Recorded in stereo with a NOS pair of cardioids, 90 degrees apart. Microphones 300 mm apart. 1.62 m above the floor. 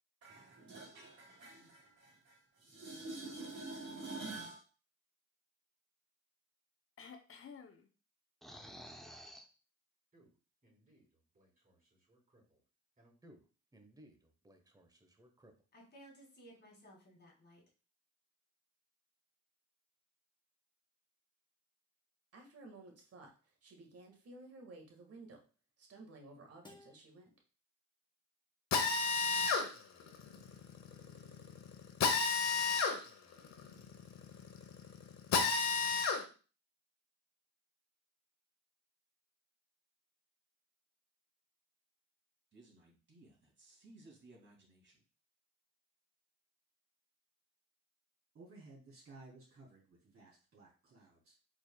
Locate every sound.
0.2 s dishes clattering: 55° right, 2.5 m
7.0 s throat clearing: 50° left, 0.7 m
8.4 s snoring: straight ahead, 0.5 m
10.1 s a man speaking: 30° right, 3.5 m
13.2 s a man speaking: 10° right, 1.0 m
15.7 s a woman speaking: 35° left, 2.5 m
22.3 s a woman speaking: 55° right, 1.7 m
26.6 s a guitar: 15° left, 1.0 m
28.7 s a drill: 65° left, 0.9 m
42.5 s a man speaking: 40° right, 2.5 m
48.4 s a man speaking: 45° right, 3.5 m